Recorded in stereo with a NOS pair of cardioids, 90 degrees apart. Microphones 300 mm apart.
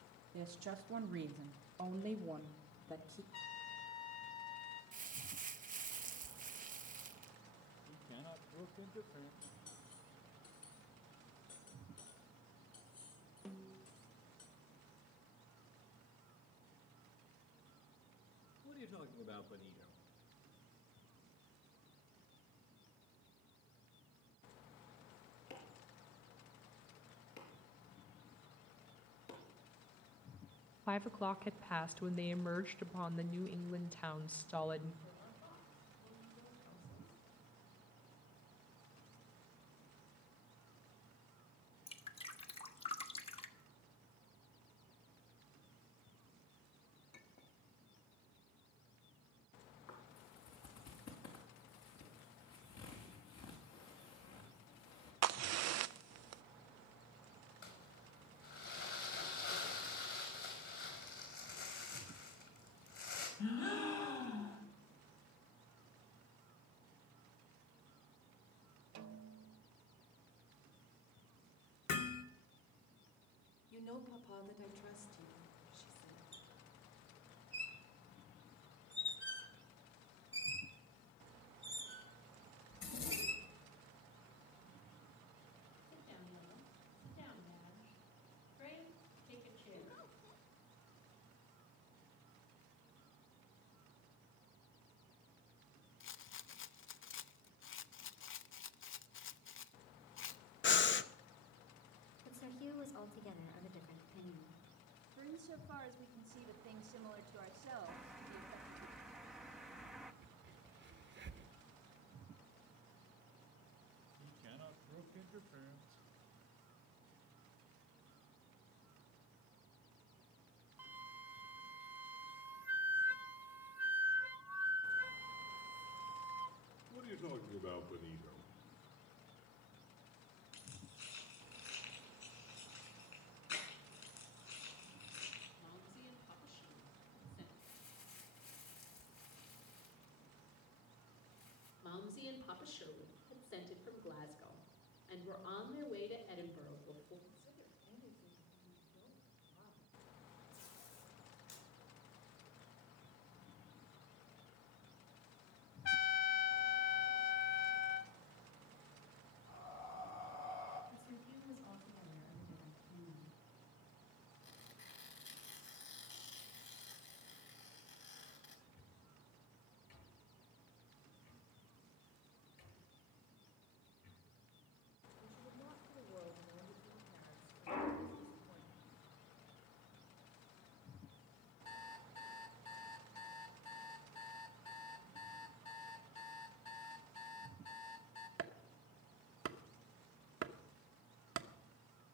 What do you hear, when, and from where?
0.3 s a woman speaking: 65° right, 1.1 m; by 3.2 s 10° left, 1.4 m
3.3 s a trumpet: 60° left, 5 m
4.9 s crumpling: 30° right, 0.6 m
7.9 s a man speaking: 15° left, 0.9 m
9.4 s cutlery clinking: 60° left, 6.5 m
13.4 s a snare drum: straight ahead, 0.7 m
18.6 s a man speaking: 45° left, 1.7 m
25.5 s chopping: 65° left, 5 m
30.9 s a woman speaking: 5° left, 0.8 m
35.0 s a woman speaking: 50° left, 5.5 m
41.9 s dripping: 20° left, 1.5 m
47.1 s a clink: 40° left, 1.7 m
49.9 s footsteps: 60° left, 4.5 m
55.2 s a crack: 60° right, 0.5 m
57.6 s crumpling: 50° left, 5.5 m
63.4 s a gasp: 55° left, 3.5 m
69.0 s a snare drum: 65° right, 1.0 m
71.9 s hammering: 60° left, 2 m
73.7 s a woman speaking: 70° left, 3 m
76.3 s a squeak: 20° left, 2 m
82.7 s a zipper: 70° left, 2.5 m
85.9 s a woman speaking: 65° left, 7 m
89.7 s a giggle: 25° left, 2 m
96.0 s a rattle: 45° left, 0.5 m
100.6 s breathing: 40° left, 0.8 m
102.2 s a woman speaking: 60° left, 2.5 m
105.2 s a woman speaking: 65° right, 1.1 m
107.9 s a bird: straight ahead, 0.8 m
110.2 s a crack: 35° right, 1.1 m
114.2 s a man speaking: 45° right, 1.3 m
120.8 s a flute: 5° right, 0.5 m
126.9 s a man speaking: 40° left, 2 m
130.5 s keys jangling: 50° left, 8 m
135.6 s a woman speaking: 30° left, 3 m
137.6 s crumpling: 45° left, 2.5 m
141.8 s a woman speaking: 45° left, 3 m
147.3 s a woman speaking: 50° left, 5 m
150.5 s tape being pulled: 60° left, 9.5 m
155.8 s a trumpet: 60° left, 0.8 m
159.5 s breathing: 55° left, 7.5 m
160.9 s a woman speaking: 60° left, 8.5 m
164.4 s tearing paper: 40° left, 4 m
168.7 s a cupboard door: 55° left, 9.5 m
175.2 s a woman speaking: 60° left, 1.9 m
177.7 s a clunk: 65° left, 6.5 m
181.7 s an alarm clock: 25° left, 1.9 m
188.4 s chopping: 50° right, 1.0 m